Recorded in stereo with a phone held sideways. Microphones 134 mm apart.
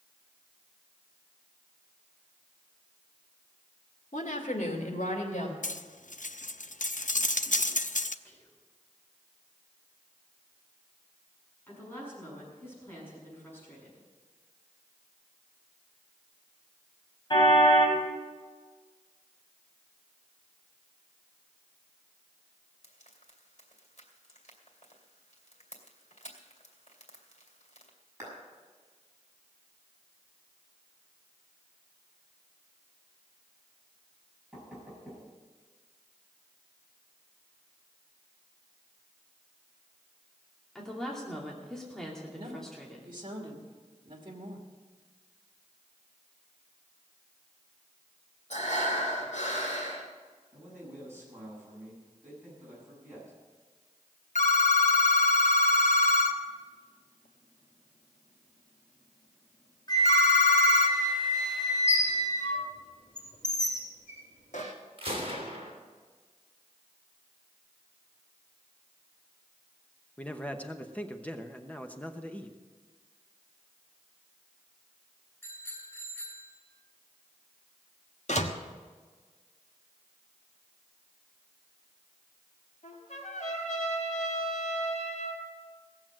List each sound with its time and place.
4.1 s a woman speaking: 75° left (ahead or behind), 2 m
5.6 s cutlery clinking: 80° left, 0.5 m
8.2 s whispering: 15° left (ahead or behind), 3.5 m
11.7 s a woman speaking: 15° left (ahead or behind), 7 m
17.3 s a car horn: 35° left (ahead or behind), 3 m
22.8 s frying: 70° left (ahead or behind), 2.5 m
28.2 s a clap: 20° right (ahead or behind), 7 m
34.5 s knocking: 5° right (ahead or behind), 6 m
40.8 s a woman speaking: 5° left (ahead or behind), 2.5 m
42.4 s a woman speaking: 40° right (ahead or behind), 2.5 m
48.5 s breathing: 60° left (ahead or behind), 6 m
50.5 s a man speaking: 20° right (ahead or behind), 8 m
54.4 s a phone ringing: 70° left (ahead or behind), 1.1 m
59.9 s a flute: 35° left (ahead or behind), 4 m
61.9 s a squeak: 65° left (ahead or behind), 4.5 m
65.0 s a gunshot: 45° right (ahead or behind), 3 m
70.2 s a man speaking: 10° left (ahead or behind), 0.9 m
75.4 s a bicycle bell: 15° left (ahead or behind), 7 m
78.3 s a door slam: 60° left (ahead or behind), 1.2 m
82.8 s a trumpet: 65° left (ahead or behind), 5.5 m